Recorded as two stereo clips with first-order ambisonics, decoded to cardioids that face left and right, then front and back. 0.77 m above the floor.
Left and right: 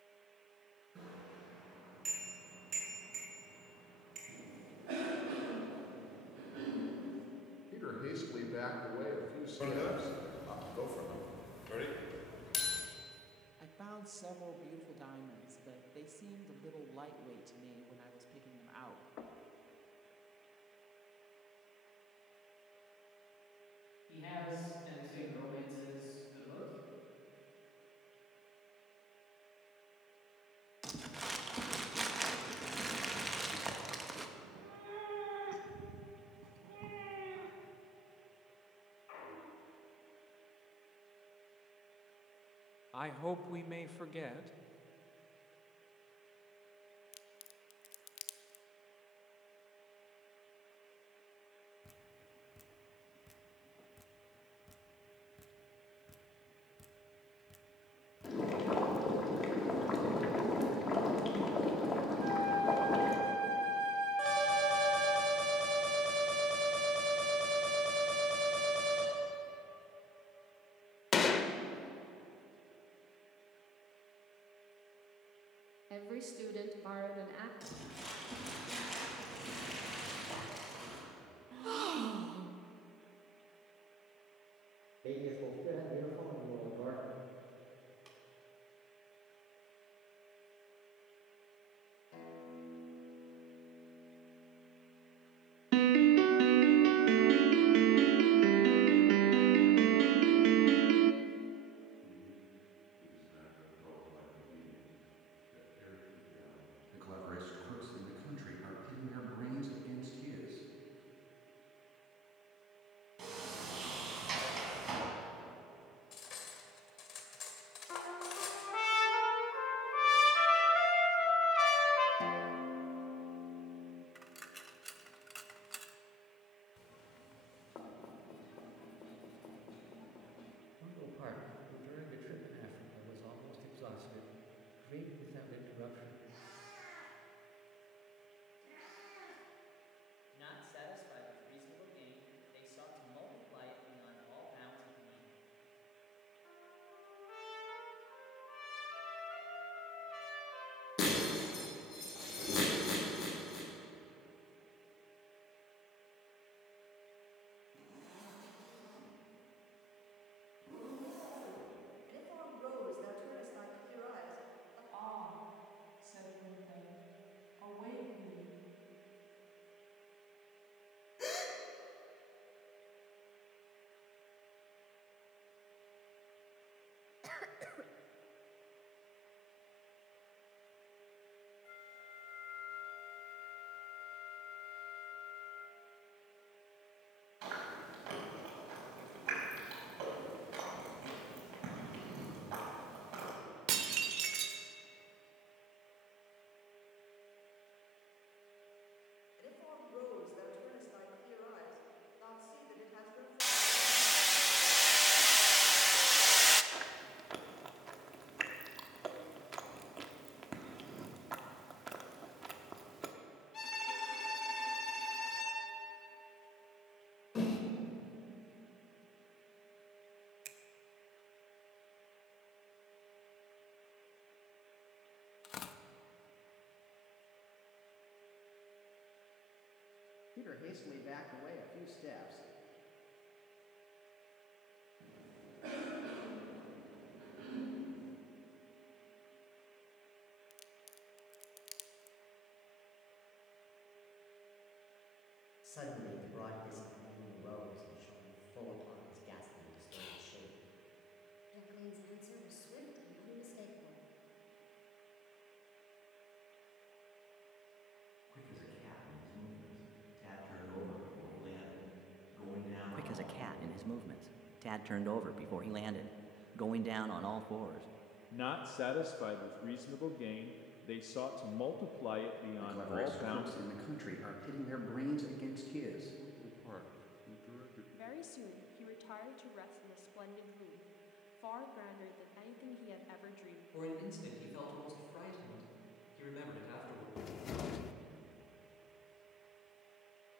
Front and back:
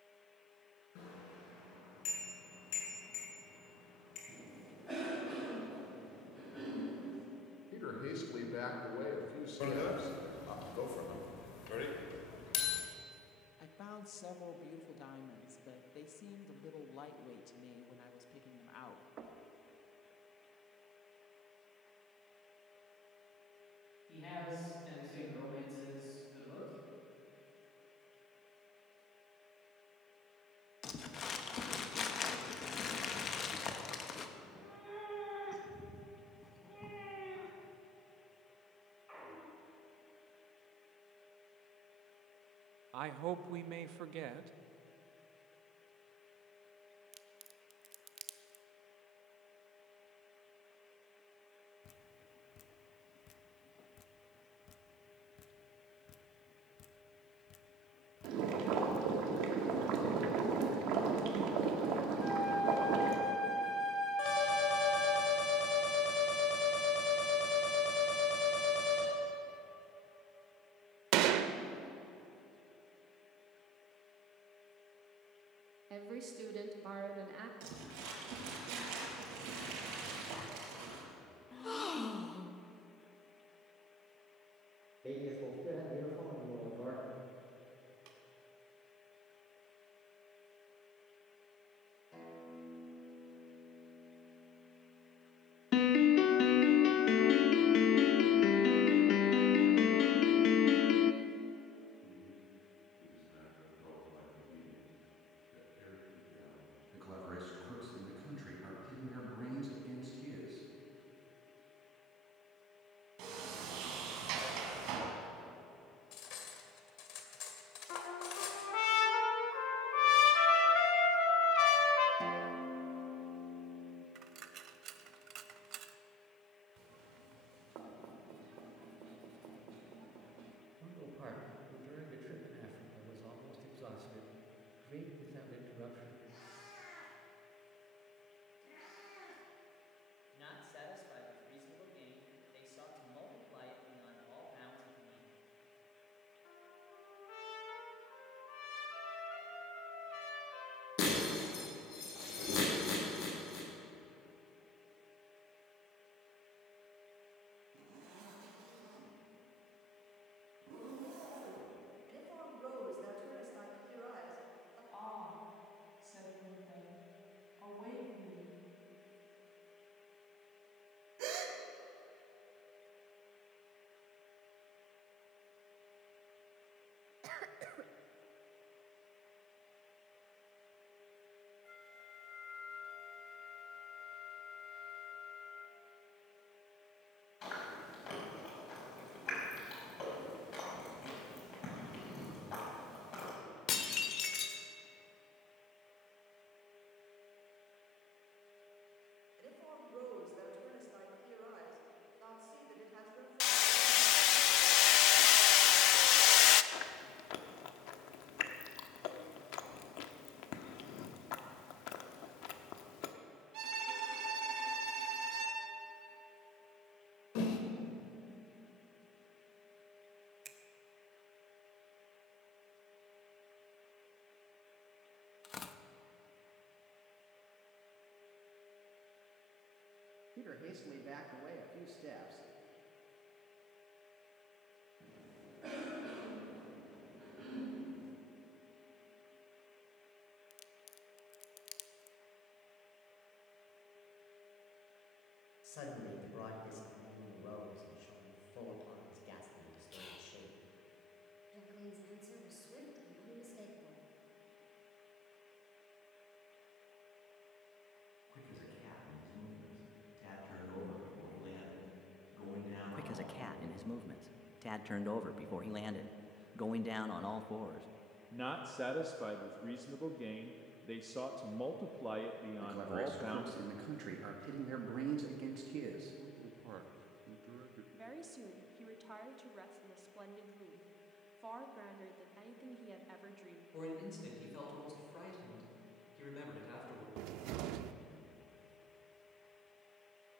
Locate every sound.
0.9 s a bicycle bell: 20° right, 6.5 m; by 4.2 s 30° right, 6 m
4.3 s a cough: 85° right, 5 m
7.7 s a man speaking: 30° left, 2 m
9.6 s a bicycle bell: 20° left, 2.5 m
13.6 s a woman speaking: 20° right, 1.0 m
19.2 s knocking: 130° left, 1.1 m
24.1 s a man speaking: 60° left, 5.5 m
30.8 s crumpling: 15° right, 1.1 m
34.4 s a cat meowing: 85° right, 2 m
39.1 s a clunk: 90° left, 3 m
42.9 s a man speaking: 175° left, 0.6 m
47.1 s a crack: 120° left, 0.5 m
51.8 s dripping: 5° left, 0.6 m
58.2 s boiling: 160° left, 1.7 m
62.2 s a flute: 80° right, 2.5 m
64.2 s an alarm: 5° left, 5 m
71.1 s a gunshot: 155° left, 0.8 m
75.9 s a woman speaking: 130° right, 1.2 m
77.6 s crumpling: 175° right, 5 m
81.5 s a gasp: 65° right, 0.7 m
85.0 s a man speaking: 90° right, 2.5 m
88.1 s tapping: 165° right, 2 m
92.1 s a guitar: 75° left, 3 m
95.7 s a piano: 55° right, 0.7 m
102.0 s a man speaking: 5° right, 7 m
106.9 s a man speaking: 90° right, 6.5 m
113.2 s a sliding door: 150° right, 2.5 m
116.1 s cutlery clinking: 35° left, 1.9 m
117.9 s a trumpet: 20° left, 2 m
122.2 s a guitar: 110° left, 1.4 m
124.2 s a dropped coin: 170° right, 0.6 m
126.8 s knocking: 145° left, 1.9 m
130.8 s a man speaking: 115° right, 2.5 m
136.3 s a cat meowing: 55° right, 5.5 m
140.3 s a man speaking: 55° left, 3 m
146.4 s a trumpet: 15° left, 3.5 m
151.0 s breaking glass: 30° left, 6.5 m
157.7 s a zipper: 160° right, 4.5 m
162.1 s a woman speaking: 110° right, 4.5 m
164.9 s a woman speaking: 80° right, 6 m
171.2 s a gasp: 165° left, 1.7 m
177.2 s a cough: 170° right, 0.7 m
181.7 s a flute: 75° left, 1.1 m
187.4 s chewing: 60° right, 5 m
193.7 s dishes clattering: 50° right, 1.5 m
199.4 s a woman speaking: 125° left, 3.5 m
203.4 s hammering: straight ahead, 0.5 m
206.7 s chewing: 15° right, 1.0 m
213.5 s a violin: 160° left, 4 m
217.3 s a whoosh: 20° left, 2 m
220.4 s a finger snap: 115° right, 0.9 m
225.4 s tearing paper: 55° left, 0.7 m
230.4 s a man speaking: 130° left, 1.2 m
235.0 s a cough: 105° right, 4.5 m
240.5 s a crack: 30° left, 0.5 m
245.6 s a man speaking: 30° left, 3.5 m
249.9 s whispering: 70° left, 1.3 m
251.5 s a woman speaking: 90° left, 3.5 m
258.3 s a man speaking: 10° left, 7 m
262.9 s a man speaking: 75° right, 0.7 m
268.3 s a man speaking: 95° left, 0.7 m
272.6 s a man speaking: 170° left, 1.1 m
276.2 s a man speaking: 170° left, 1.1 m
277.9 s a woman speaking: 100° left, 1.2 m
283.7 s a man speaking: 60° left, 3 m
287.2 s a cupboard door: 150° left, 0.6 m